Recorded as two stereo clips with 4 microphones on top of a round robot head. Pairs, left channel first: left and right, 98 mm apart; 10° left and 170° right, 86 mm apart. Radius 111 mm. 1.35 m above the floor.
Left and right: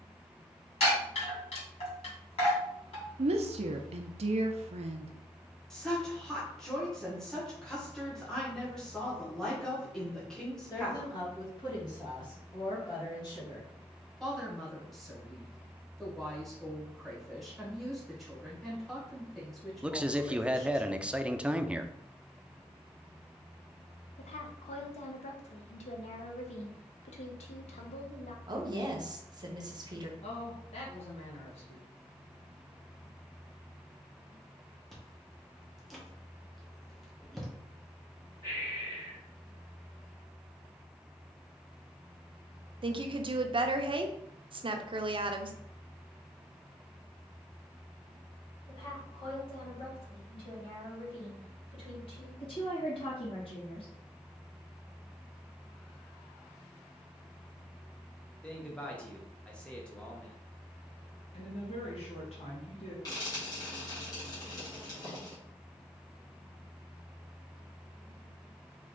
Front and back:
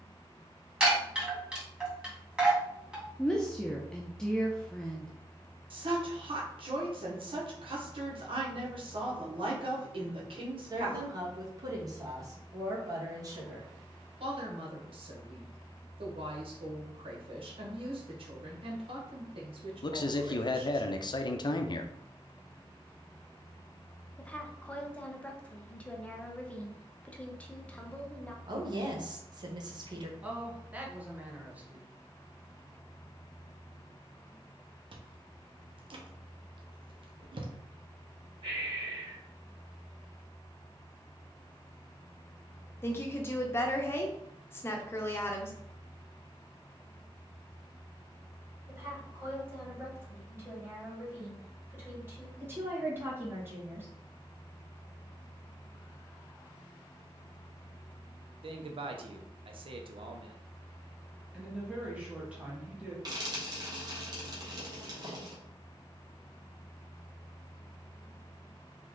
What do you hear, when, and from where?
0.8 s a chime: 110° left, 2.5 m
3.2 s a woman speaking: 75° right, 0.5 m
5.7 s a woman speaking: 175° left, 1.4 m
10.7 s a woman speaking: 140° left, 1.7 m
14.2 s a woman speaking: straight behind, 1.6 m
19.8 s a man speaking: 10° right, 0.5 m
24.2 s a woman speaking: 85° left, 0.8 m
28.5 s a woman speaking: 135° right, 0.9 m
30.2 s a man speaking: 115° left, 1.0 m
34.9 s chewing: straight behind, 0.9 m
38.4 s breathing: 160° left, 1.9 m
42.8 s a woman speaking: 55° right, 0.6 m
48.7 s a woman speaking: 125° left, 2.5 m
52.4 s a woman speaking: 125° left, 1.9 m
58.4 s a man speaking: 170° left, 0.7 m
61.3 s a woman speaking: 115° left, 1.7 m
63.0 s frying: 150° left, 1.7 m